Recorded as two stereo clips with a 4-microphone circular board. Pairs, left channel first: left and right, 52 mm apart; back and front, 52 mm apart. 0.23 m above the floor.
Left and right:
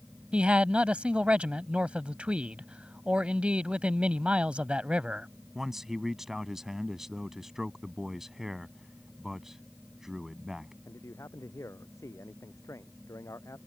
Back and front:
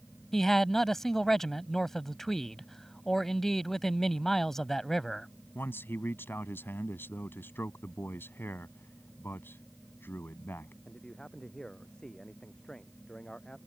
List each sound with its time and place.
0.3 s a man speaking: 110° right
5.5 s a man speaking: 170° right
10.8 s a man speaking: 105° left